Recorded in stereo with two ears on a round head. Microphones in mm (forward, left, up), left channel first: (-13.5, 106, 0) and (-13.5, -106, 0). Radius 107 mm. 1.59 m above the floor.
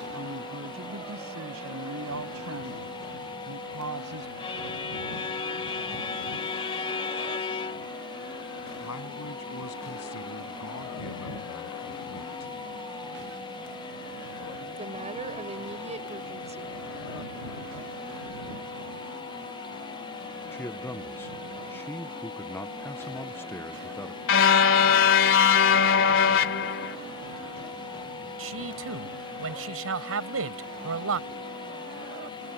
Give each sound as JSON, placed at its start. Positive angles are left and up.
{"t": 0.1, "sound": "a woman speaking", "side_deg": -60}
{"t": 4.4, "sound": "a violin", "side_deg": 25}
{"t": 8.8, "sound": "a man speaking", "side_deg": 75}
{"t": 14.8, "sound": "a woman speaking", "side_deg": -30}
{"t": 20.5, "sound": "a man speaking", "side_deg": 10}
{"t": 24.3, "sound": "a car horn", "side_deg": 55}
{"t": 28.4, "sound": "a man speaking", "side_deg": -65}